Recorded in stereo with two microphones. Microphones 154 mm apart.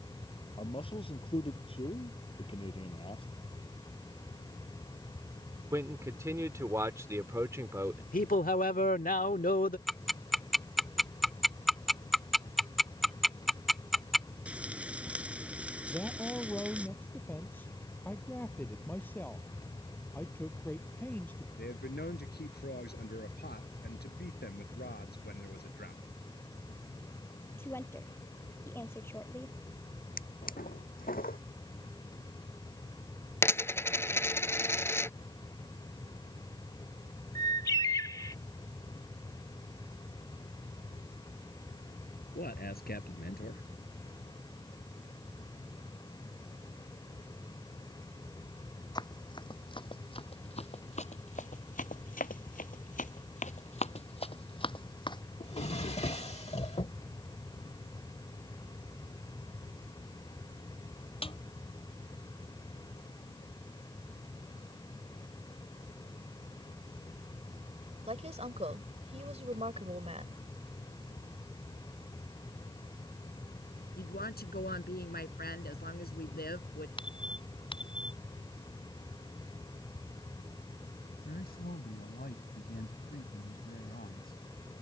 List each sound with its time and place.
0.6 s a man speaking: 35° left (ahead or behind)
5.7 s a man speaking: 20° right (ahead or behind)
8.1 s a man speaking: 60° left (ahead or behind)
9.9 s ticking: centre (ahead or behind)
14.4 s frying: 5° right (ahead or behind)
15.9 s a man speaking: 10° left (ahead or behind)
21.6 s a man speaking: 85° left
27.6 s a woman speaking: 15° left (ahead or behind)
30.2 s a drawer: 65° left (ahead or behind)
33.4 s a dropped coin: 15° left (ahead or behind)
37.4 s a bird: 20° left (ahead or behind)
42.4 s a man speaking: 70° left (ahead or behind)
49.0 s running footsteps: 25° left (ahead or behind); by 55.2 s 30° left (ahead or behind)
55.4 s a drawer: 40° left (ahead or behind)
61.2 s a snare drum: 35° left (ahead or behind)
68.1 s a woman speaking: 40° right (ahead or behind)
74.0 s a woman speaking: 75° left (ahead or behind)
77.0 s a squeak: 30° left (ahead or behind)
81.2 s a man speaking: 75° left (ahead or behind)